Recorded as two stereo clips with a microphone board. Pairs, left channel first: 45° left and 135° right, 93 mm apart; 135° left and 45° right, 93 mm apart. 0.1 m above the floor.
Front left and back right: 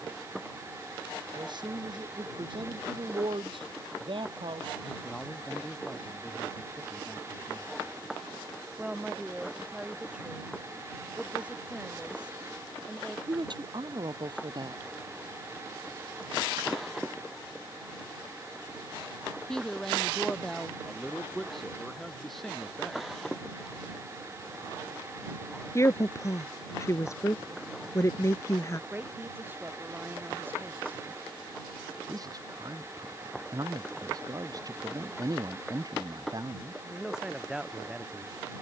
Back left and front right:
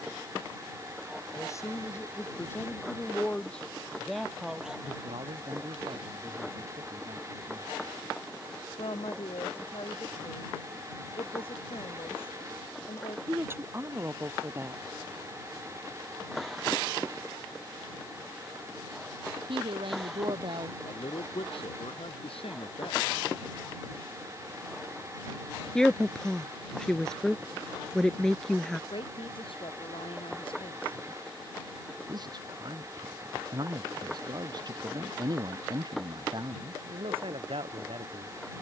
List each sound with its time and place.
1.3 s a man speaking: 170° right; by 4.9 s 120° right
5.0 s a man speaking: 35° right
8.8 s a woman speaking: 150° left
13.3 s a woman speaking: 105° right
19.5 s a woman speaking: 40° right
20.9 s a man speaking: 135° left
25.8 s a woman speaking: 55° left
28.9 s a woman speaking: 155° left
32.1 s a man speaking: 85° right
36.9 s a man speaking: 50° right